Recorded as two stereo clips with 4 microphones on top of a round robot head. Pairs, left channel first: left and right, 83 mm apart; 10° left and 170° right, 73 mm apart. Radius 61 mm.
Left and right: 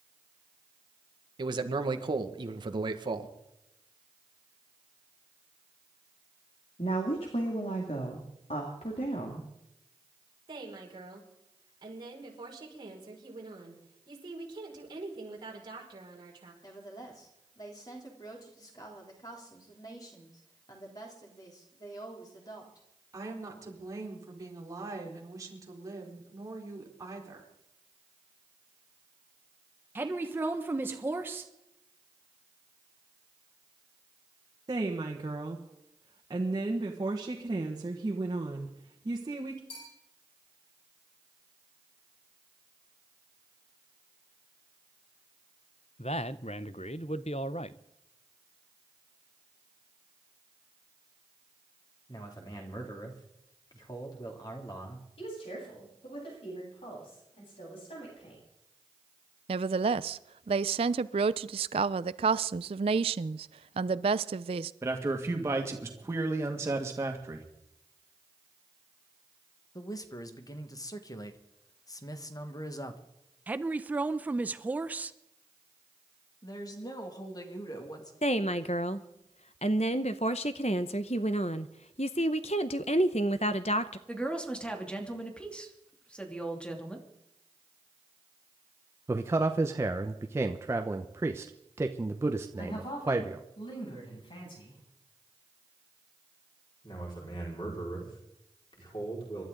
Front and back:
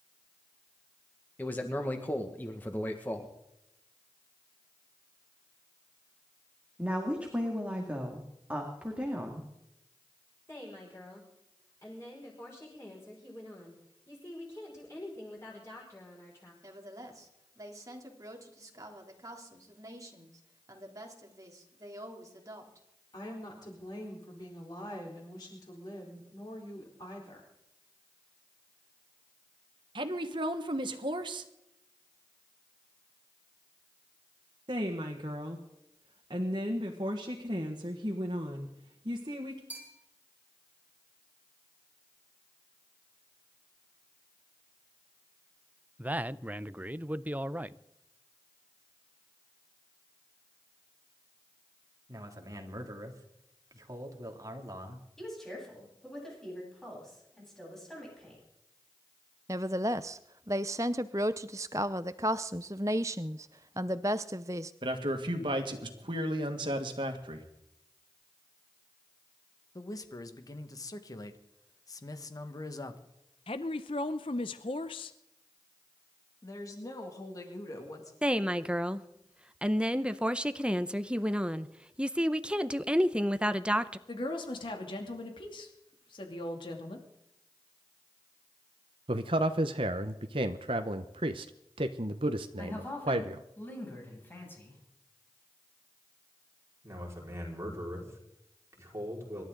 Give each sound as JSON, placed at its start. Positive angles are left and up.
{"t": 1.4, "sound": "a man speaking", "azimuth_deg": -65, "distance_m": 1.8}
{"t": 6.8, "sound": "a woman speaking", "azimuth_deg": 115, "distance_m": 2.5}
{"t": 10.5, "sound": "a woman speaking", "azimuth_deg": -55, "distance_m": 5.5}
{"t": 16.6, "sound": "a woman speaking", "azimuth_deg": 145, "distance_m": 3.0}
{"t": 23.1, "sound": "a woman speaking", "azimuth_deg": -45, "distance_m": 4.0}
{"t": 29.9, "sound": "a woman speaking", "azimuth_deg": -160, "distance_m": 1.5}
{"t": 34.7, "sound": "a woman speaking", "azimuth_deg": -140, "distance_m": 1.6}
{"t": 39.7, "sound": "a bell", "azimuth_deg": 120, "distance_m": 10.0}
{"t": 46.0, "sound": "a man speaking", "azimuth_deg": 120, "distance_m": 0.6}
{"t": 52.1, "sound": "a man speaking", "azimuth_deg": 145, "distance_m": 2.5}
{"t": 55.2, "sound": "a woman speaking", "azimuth_deg": 90, "distance_m": 10.0}
{"t": 59.5, "sound": "a woman speaking", "azimuth_deg": -115, "distance_m": 0.6}
{"t": 64.8, "sound": "a man speaking", "azimuth_deg": -155, "distance_m": 1.9}
{"t": 69.8, "sound": "a man speaking", "azimuth_deg": 45, "distance_m": 1.6}
{"t": 73.5, "sound": "a woman speaking", "azimuth_deg": -20, "distance_m": 0.7}
{"t": 76.4, "sound": "a woman speaking", "azimuth_deg": 50, "distance_m": 2.5}
{"t": 78.2, "sound": "a woman speaking", "azimuth_deg": 110, "distance_m": 0.7}
{"t": 84.1, "sound": "a woman speaking", "azimuth_deg": 10, "distance_m": 2.5}
{"t": 89.1, "sound": "a man speaking", "azimuth_deg": -160, "distance_m": 0.8}
{"t": 92.6, "sound": "a man speaking", "azimuth_deg": 70, "distance_m": 7.5}
{"t": 96.8, "sound": "a man speaking", "azimuth_deg": 135, "distance_m": 5.0}